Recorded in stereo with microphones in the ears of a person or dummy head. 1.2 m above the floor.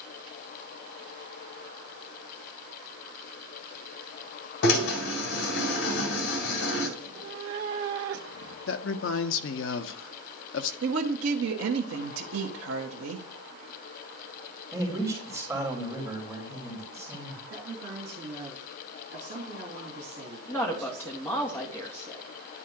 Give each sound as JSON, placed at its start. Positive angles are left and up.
{"t": 4.6, "sound": "a drill", "side_deg": 70, "distance_m": 1.9}
{"t": 7.0, "sound": "a cat meowing", "side_deg": -70, "distance_m": 1.1}
{"t": 8.7, "sound": "a man speaking", "side_deg": 60, "distance_m": 0.7}
{"t": 10.8, "sound": "a woman speaking", "side_deg": -70, "distance_m": 1.0}
{"t": 14.7, "sound": "a man speaking", "side_deg": -15, "distance_m": 3.5}
{"t": 17.5, "sound": "a man speaking", "side_deg": -60, "distance_m": 2.5}
{"t": 20.5, "sound": "a woman speaking", "side_deg": 5, "distance_m": 1.8}